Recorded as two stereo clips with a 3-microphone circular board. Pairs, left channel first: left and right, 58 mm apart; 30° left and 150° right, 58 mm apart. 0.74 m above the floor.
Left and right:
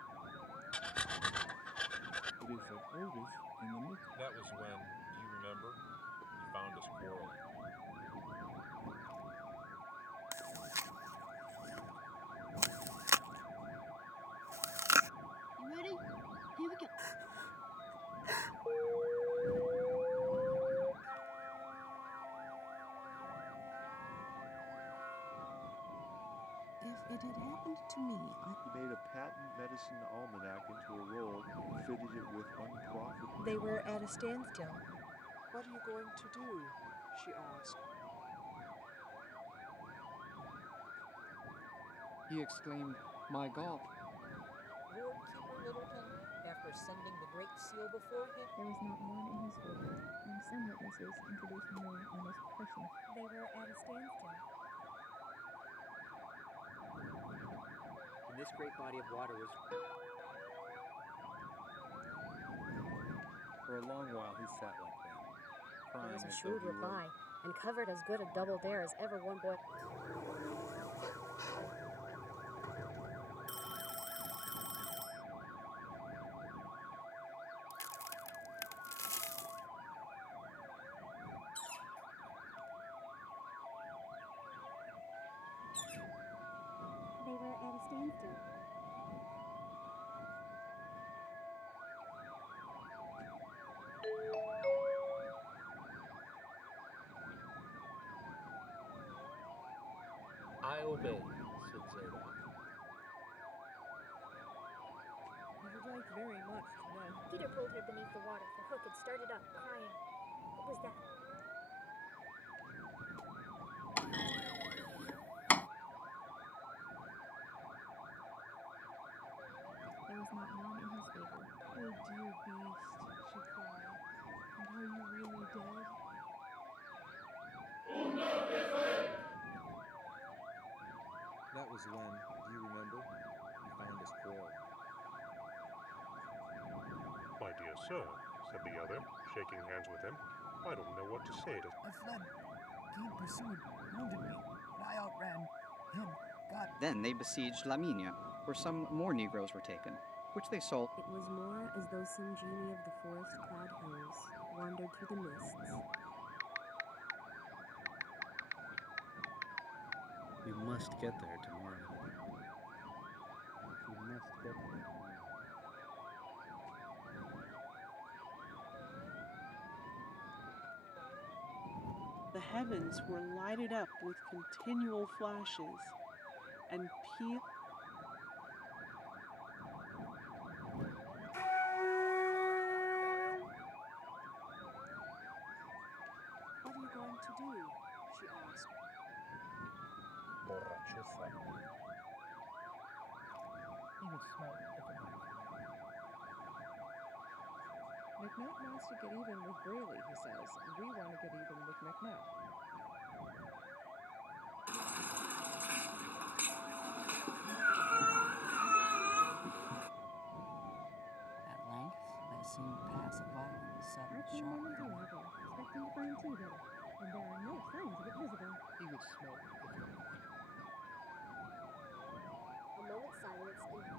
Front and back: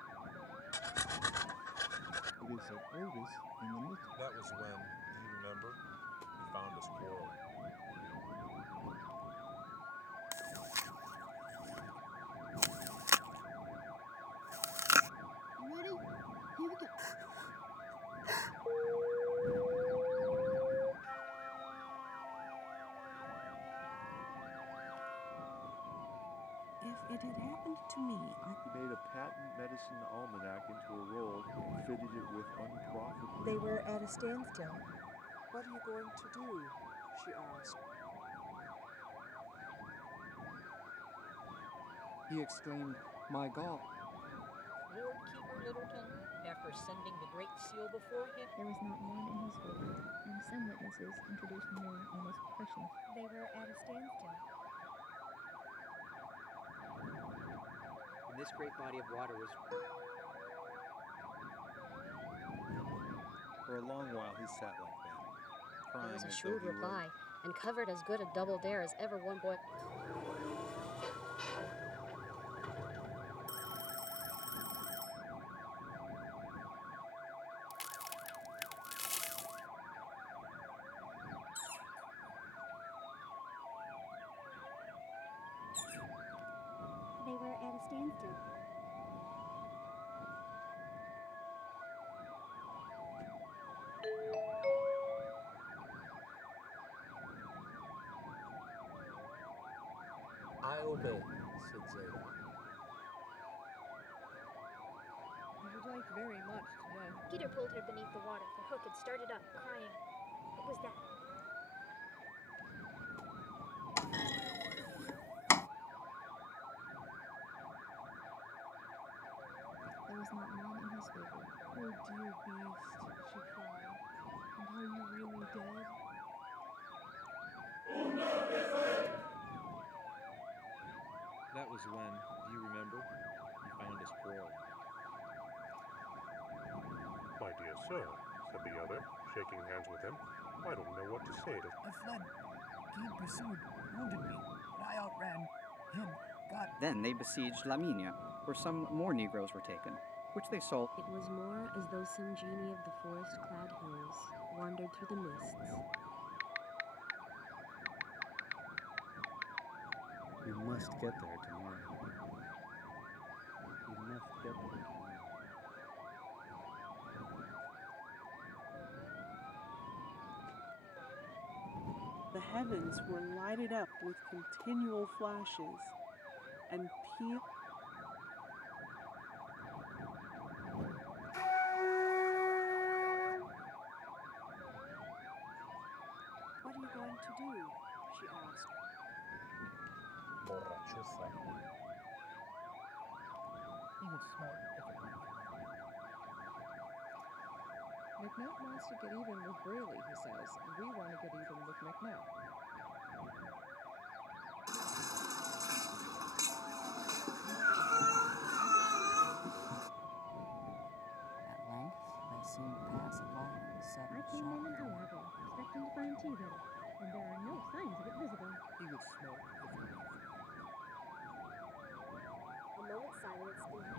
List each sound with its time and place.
0.7 s breathing: 20° left
2.4 s a man speaking: 35° left
4.2 s a man speaking: 150° right
10.3 s chewing: 120° right
15.6 s a child speaking: 165° right
17.0 s crying: 125° right
18.7 s an alarm: 175° left
21.0 s a flute: 50° right
26.8 s a woman speaking: 75° left
28.6 s a man speaking: 20° right
33.4 s a woman speaking: 175° right
35.5 s a woman speaking: 10° left
42.3 s a man speaking: 35° left
44.9 s a man speaking: 105° left
48.6 s a woman speaking: 125° left
53.1 s a woman speaking: 145° left
58.3 s a man speaking: 145° left
59.7 s a piano: 155° right
63.7 s a man speaking: 50° right
66.0 s a woman speaking: 45° right
69.7 s a sliding door: 105° left
73.5 s a phone ringing: 175° right
77.7 s a crack: 120° left
81.5 s a bird: 155° left
87.2 s a woman speaking: 115° left
94.0 s a doorbell: 150° left
100.6 s a man speaking: 155° right
105.6 s a woman speaking: 40° right
107.3 s a woman speaking: 45° right
114.0 s a clunk: 40° left
120.1 s a woman speaking: 30° left
121.8 s a woman speaking: 30° right
127.9 s a shout: 145° right
131.5 s a man speaking: 100° left
137.4 s a man speaking: 5° right
141.8 s a man speaking: 65° left
146.8 s a man speaking: 160° right
151.0 s a woman speaking: 135° left
155.9 s typing on a keyboard: 105° right
160.4 s a man speaking: straight ahead
163.9 s a man speaking: 80° left
172.3 s a woman speaking: 170° left
181.3 s a flute: 50° left
186.6 s a woman speaking: 95° right
190.4 s a man speaking: 130° right
194.0 s a man speaking: 150° left
198.2 s a woman speaking: 55° left
204.7 s a baby crying: 150° right
211.5 s a man speaking: 10° left
214.1 s a woman speaking: 45° right
218.8 s a man speaking: 20° right
222.8 s a woman speaking: 105° right